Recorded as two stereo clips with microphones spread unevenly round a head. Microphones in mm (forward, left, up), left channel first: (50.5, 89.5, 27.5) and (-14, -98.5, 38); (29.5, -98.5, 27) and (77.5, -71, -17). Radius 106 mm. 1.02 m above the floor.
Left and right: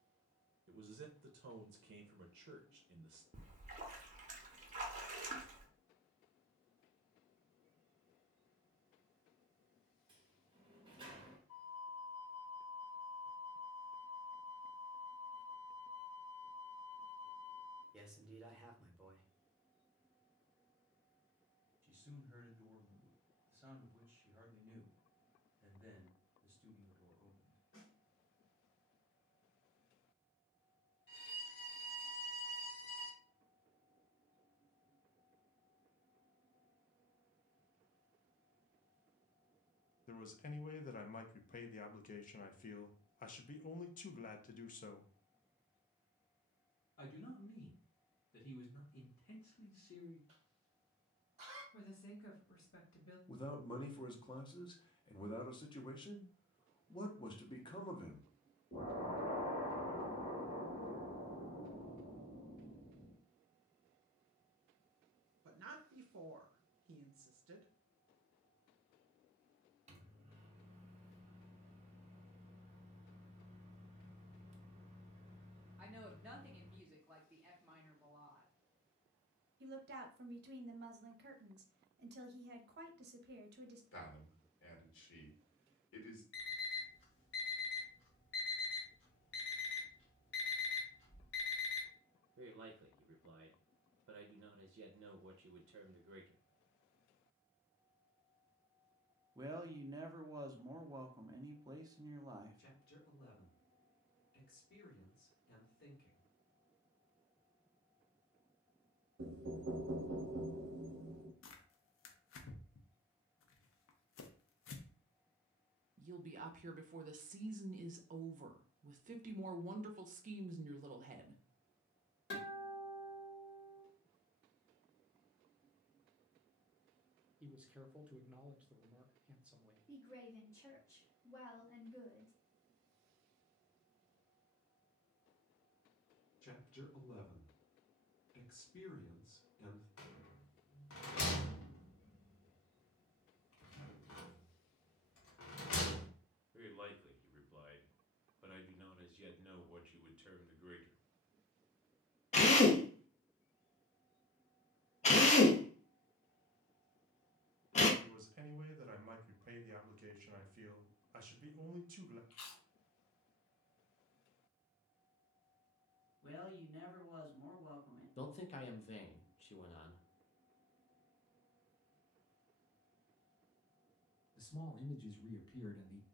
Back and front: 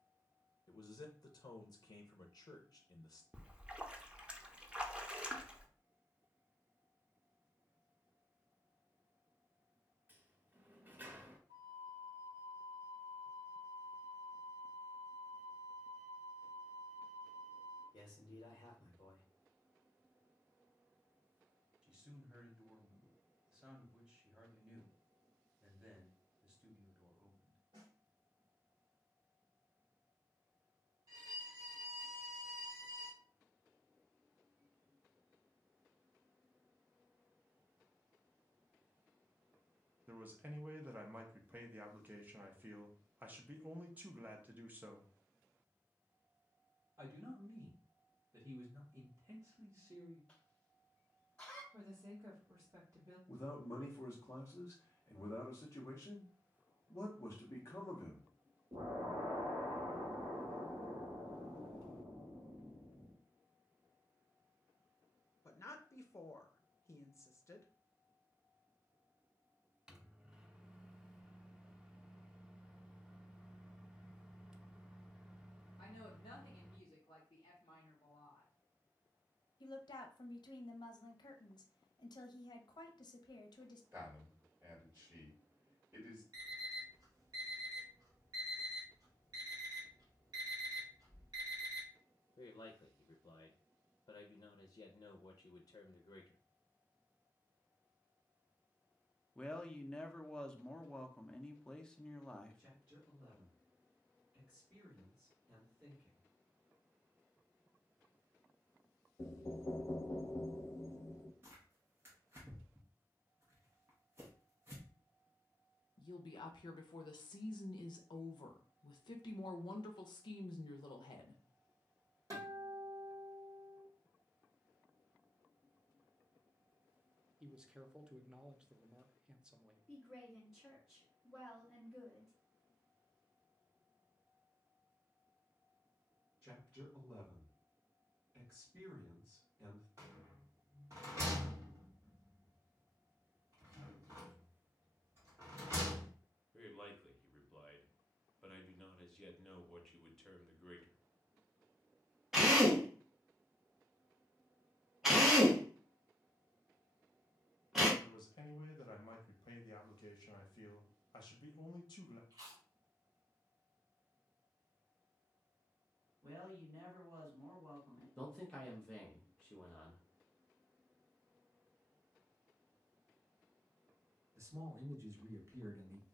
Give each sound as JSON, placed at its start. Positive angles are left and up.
{"t": 0.7, "sound": "a man speaking", "azimuth_deg": -120, "distance_m": 0.6}
{"t": 3.3, "sound": "a splash", "azimuth_deg": -60, "distance_m": 0.7}
{"t": 10.1, "sound": "a sliding door", "azimuth_deg": -50, "distance_m": 0.8}
{"t": 11.5, "sound": "a flute", "azimuth_deg": 65, "distance_m": 1.4}
{"t": 17.9, "sound": "a man speaking", "azimuth_deg": 165, "distance_m": 0.8}
{"t": 21.8, "sound": "a man speaking", "azimuth_deg": -30, "distance_m": 0.9}
{"t": 27.7, "sound": "a snare drum", "azimuth_deg": 80, "distance_m": 1.1}
{"t": 31.1, "sound": "a violin", "azimuth_deg": 35, "distance_m": 1.2}
{"t": 40.1, "sound": "a man speaking", "azimuth_deg": 30, "distance_m": 0.6}
{"t": 47.0, "sound": "a man speaking", "azimuth_deg": 30, "distance_m": 1.0}
{"t": 50.3, "sound": "a cough", "azimuth_deg": -55, "distance_m": 0.6}
{"t": 51.7, "sound": "a woman speaking", "azimuth_deg": 65, "distance_m": 1.4}
{"t": 53.3, "sound": "a man speaking", "azimuth_deg": 120, "distance_m": 0.7}
{"t": 58.7, "sound": "an explosion", "azimuth_deg": 15, "distance_m": 1.4}
{"t": 65.5, "sound": "a woman speaking", "azimuth_deg": -100, "distance_m": 0.5}
{"t": 69.9, "sound": "a microwave", "azimuth_deg": -55, "distance_m": 0.6}
{"t": 75.8, "sound": "a woman speaking", "azimuth_deg": 165, "distance_m": 0.6}
{"t": 79.6, "sound": "a woman speaking", "azimuth_deg": -130, "distance_m": 0.7}
{"t": 83.9, "sound": "a man speaking", "azimuth_deg": 75, "distance_m": 1.3}
{"t": 86.3, "sound": "an alarm clock", "azimuth_deg": 45, "distance_m": 1.0}
{"t": 92.4, "sound": "a man speaking", "azimuth_deg": -130, "distance_m": 0.5}
{"t": 99.3, "sound": "a man speaking", "azimuth_deg": -40, "distance_m": 0.6}
{"t": 102.6, "sound": "a man speaking", "azimuth_deg": 70, "distance_m": 1.4}
{"t": 109.2, "sound": "knocking", "azimuth_deg": -130, "distance_m": 0.6}
{"t": 111.4, "sound": "tearing paper", "azimuth_deg": 85, "distance_m": 0.6}
{"t": 116.0, "sound": "a woman speaking", "azimuth_deg": -155, "distance_m": 0.5}
{"t": 122.3, "sound": "a guitar", "azimuth_deg": 35, "distance_m": 1.3}
{"t": 127.4, "sound": "a man speaking", "azimuth_deg": -25, "distance_m": 0.7}
{"t": 129.9, "sound": "a woman speaking", "azimuth_deg": 10, "distance_m": 0.9}
{"t": 136.4, "sound": "a man speaking", "azimuth_deg": 90, "distance_m": 1.1}
{"t": 140.0, "sound": "a rattle", "azimuth_deg": 80, "distance_m": 1.1}
{"t": 146.5, "sound": "a man speaking", "azimuth_deg": -25, "distance_m": 1.0}
{"t": 152.3, "sound": "a drill", "azimuth_deg": 45, "distance_m": 0.8}
{"t": 158.0, "sound": "a man speaking", "azimuth_deg": -155, "distance_m": 0.6}
{"t": 162.3, "sound": "chewing", "azimuth_deg": 70, "distance_m": 0.6}
{"t": 166.2, "sound": "a man speaking", "azimuth_deg": 75, "distance_m": 1.4}
{"t": 168.2, "sound": "a man speaking", "azimuth_deg": 85, "distance_m": 0.6}
{"t": 174.4, "sound": "a man speaking", "azimuth_deg": 5, "distance_m": 1.1}